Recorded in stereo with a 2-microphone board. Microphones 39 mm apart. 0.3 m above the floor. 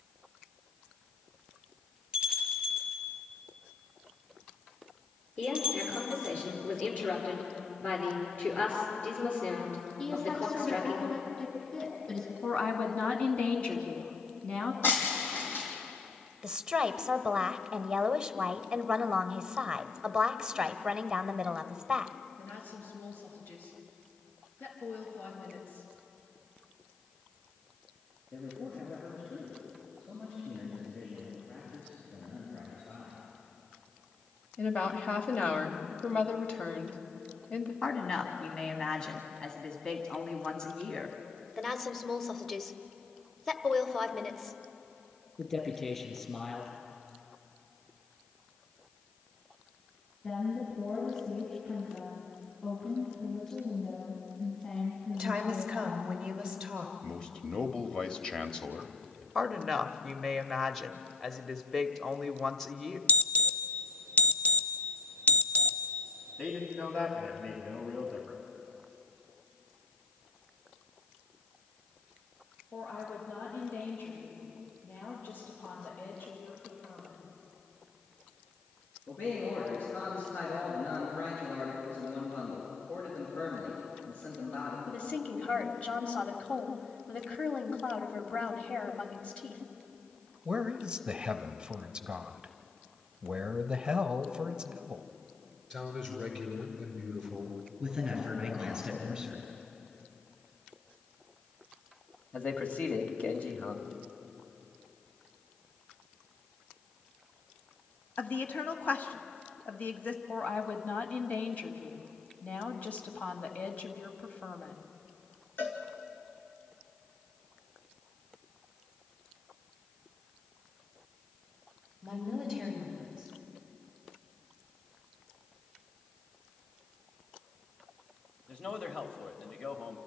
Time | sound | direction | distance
2.1 | a bell | 20° right (ahead or behind) | 5 m
5.4 | a woman speaking | 45° left (ahead or behind) | 5.5 m
10.0 | a woman speaking | 25° left (ahead or behind) | 10 m
12.4 | a woman speaking | 30° left (ahead or behind) | 2.5 m
14.8 | breaking glass | 80° left | 5.5 m
16.4 | a woman speaking | 10° right (ahead or behind) | 0.9 m
22.4 | a woman speaking | 60° left (ahead or behind) | 5 m
28.3 | a man speaking | 40° left (ahead or behind) | 6.5 m
34.6 | a woman speaking | 35° left (ahead or behind) | 1.8 m
37.8 | a woman speaking | 20° left (ahead or behind) | 1.8 m
41.6 | a woman speaking | 5° left (ahead or behind) | 1.1 m
45.4 | a man speaking | 10° left (ahead or behind) | 4 m
50.2 | a woman speaking | 25° left (ahead or behind) | 5.5 m
55.1 | a woman speaking | 5° right (ahead or behind) | 1.8 m
57.0 | a man speaking | 20° left (ahead or behind) | 1.1 m
59.4 | a woman speaking | 5° left (ahead or behind) | 0.9 m
63.1 | an alarm | 45° left (ahead or behind) | 0.9 m
66.4 | a man speaking | 30° left (ahead or behind) | 2.5 m
72.7 | a woman speaking | 60° left (ahead or behind) | 7 m
79.1 | a man speaking | 50° left (ahead or behind) | 4.5 m
84.9 | a woman speaking | 35° left (ahead or behind) | 1.8 m
90.5 | a man speaking | 25° right (ahead or behind) | 0.9 m
95.7 | a man speaking | 5° left (ahead or behind) | 5 m
97.8 | a man speaking | 15° right (ahead or behind) | 6.5 m
102.3 | a man speaking | 40° left (ahead or behind) | 1.9 m
108.2 | a woman speaking | 50° left (ahead or behind) | 1.4 m
110.3 | a woman speaking | 40° left (ahead or behind) | 1.7 m
115.6 | a cowbell | 70° left (ahead or behind) | 2.5 m
122.0 | a woman speaking | centre (ahead or behind) | 7 m
128.5 | a man speaking | 25° left (ahead or behind) | 1.5 m